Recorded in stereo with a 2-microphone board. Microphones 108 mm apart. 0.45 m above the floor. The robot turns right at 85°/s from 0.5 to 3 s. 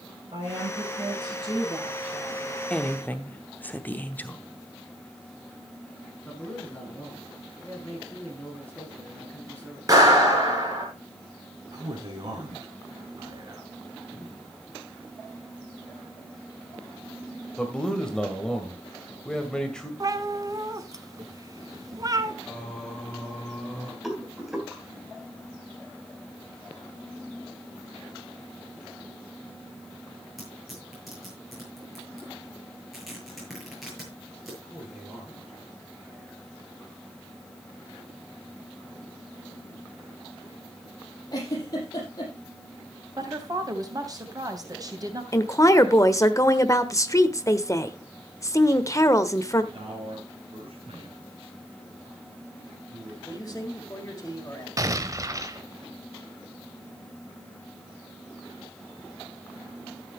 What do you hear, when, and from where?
0.3 s a woman speaking: 45° right, 9.5 m; by 2.7 s 140° left, 9.5 m
2.7 s a woman speaking: 10° left (ahead or behind), 0.9 m; by 4.4 s 15° left (ahead or behind), 0.9 m
6.2 s a man speaking: 15° left (ahead or behind), 6.5 m
9.9 s a clap: 35° right (ahead or behind), 5 m
11.7 s a man speaking: 35° right (ahead or behind), 5 m
17.6 s a man speaking: 10° left (ahead or behind), 2 m
20.0 s a cat meowing: 35° right (ahead or behind), 1.0 m
22.4 s singing: 10° left (ahead or behind), 3 m
24.0 s a rattle: centre (ahead or behind), 3 m
30.4 s tearing paper: centre (ahead or behind), 7.5 m
34.6 s a man speaking: 5° right (ahead or behind), 9 m
41.3 s a giggle: 35° left (ahead or behind), 5.5 m
43.2 s a woman speaking: 35° right (ahead or behind), 2.5 m
45.3 s a woman speaking: 30° left (ahead or behind), 1.1 m
49.7 s a man speaking: 55° right (ahead or behind), 6 m
53.2 s a man speaking: 25° left (ahead or behind), 1.8 m
54.8 s an explosion: 30° right (ahead or behind), 1.2 m